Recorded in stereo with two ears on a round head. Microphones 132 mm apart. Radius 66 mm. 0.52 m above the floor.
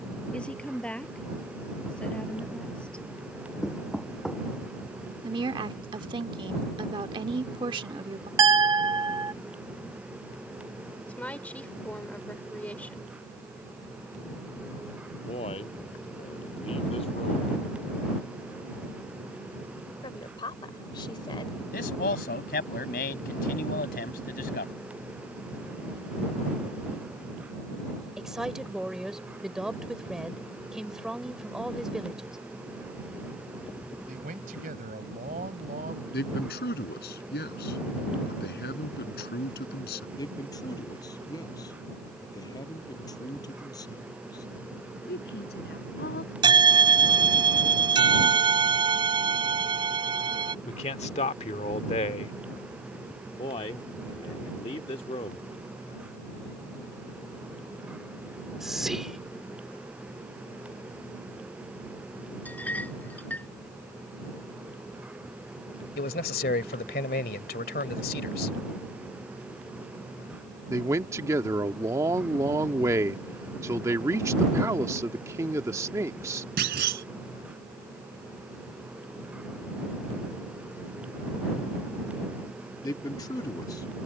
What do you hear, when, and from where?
0.3 s a woman speaking: 10° left (ahead or behind)
3.6 s knocking: centre (ahead or behind)
5.2 s a woman speaking: 35° right (ahead or behind)
8.4 s a clink: 25° right (ahead or behind)
11.0 s a woman speaking: 10° left (ahead or behind)
15.3 s a man speaking: 40° left (ahead or behind)
20.0 s a woman speaking: 30° left (ahead or behind)
21.7 s a man speaking: 65° left (ahead or behind)
28.2 s a woman speaking: 5° right (ahead or behind)
34.1 s a man speaking: 60° right (ahead or behind)
36.1 s a man speaking: 80° left
40.2 s a man speaking: 25° left (ahead or behind)
45.1 s a woman speaking: 80° left
46.4 s a bell: 35° right (ahead or behind)
50.6 s a man speaking: 45° left (ahead or behind)
53.4 s a man speaking: 35° left (ahead or behind)
58.6 s whispering: 5° right (ahead or behind)
62.5 s a clink: 10° left (ahead or behind)
66.0 s a man speaking: 65° left (ahead or behind)
70.7 s a man speaking: 20° right (ahead or behind)
76.6 s a clunk: 80° right
82.8 s a man speaking: 25° left (ahead or behind)